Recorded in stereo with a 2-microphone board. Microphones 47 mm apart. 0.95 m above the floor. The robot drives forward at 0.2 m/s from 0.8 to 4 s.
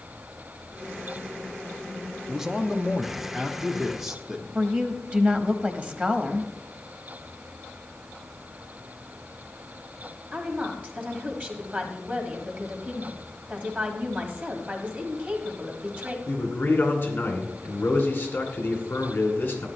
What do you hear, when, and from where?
2.3 s a man speaking: 10° right (ahead or behind), 0.7 m
4.5 s a woman speaking: 25° right (ahead or behind), 1.0 m
10.3 s a woman speaking: 35° right (ahead or behind), 1.9 m
16.3 s a man speaking: 35° left (ahead or behind), 2.5 m